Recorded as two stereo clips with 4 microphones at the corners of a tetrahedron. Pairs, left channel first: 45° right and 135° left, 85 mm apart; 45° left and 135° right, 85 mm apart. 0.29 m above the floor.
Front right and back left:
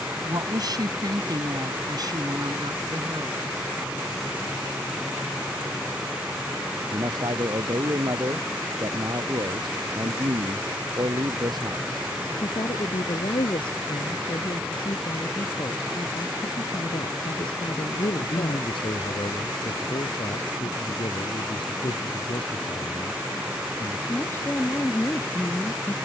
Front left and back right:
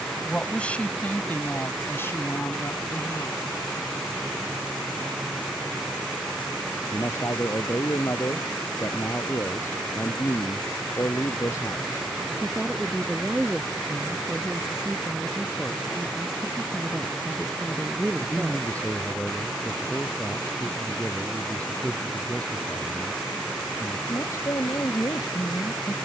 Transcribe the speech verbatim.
What was she thinking of as she wound up the hill? You must either obey your mother, that now is, and me, or leave this house. He thought it would be the wisest thing for him to see Jonathan first and ask him to find out how his father really felt. He knew before, however, that full facts taken together would be sufficient to justify him. Not for a long minute, Mom.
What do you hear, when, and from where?
0.2 s a woman speaking: 125° left; by 3.4 s 95° left
6.9 s a man speaking: 100° left
12.4 s a woman speaking: 55° right
18.2 s a man speaking: 30° right
24.1 s a woman speaking: 5° left